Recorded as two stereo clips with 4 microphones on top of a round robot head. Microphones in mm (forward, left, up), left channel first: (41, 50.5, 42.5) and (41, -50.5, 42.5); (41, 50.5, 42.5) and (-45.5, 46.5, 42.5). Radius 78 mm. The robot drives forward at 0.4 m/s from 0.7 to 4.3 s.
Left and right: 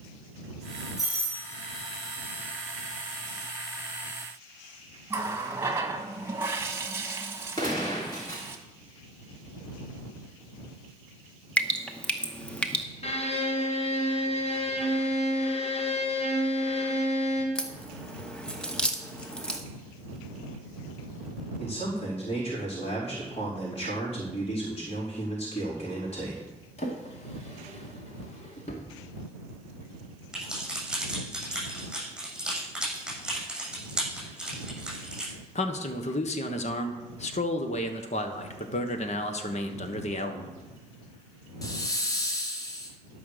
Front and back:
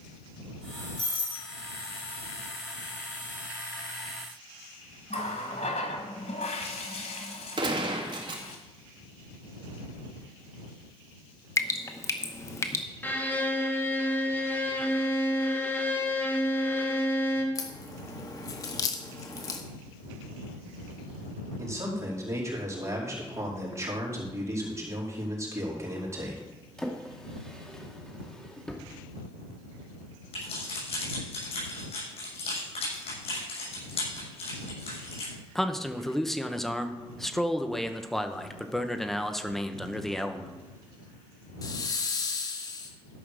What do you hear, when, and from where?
1.0 s a doorbell: 35° left, 6 m
5.1 s a running tap: 25° right, 1.5 m
7.6 s a gunshot: 155° left, 2 m
11.6 s dripping: 20° left, 0.8 m
13.0 s a violin: 70° left, 2 m
17.6 s a crack: 15° left, 1.0 m
21.6 s a man speaking: 125° left, 5 m
26.8 s a drawer: 85° left, 2.0 m
30.3 s keys jangling: 5° right, 7 m
35.5 s a man speaking: 90° left, 1.3 m
41.6 s a hiss: 40° left, 1.6 m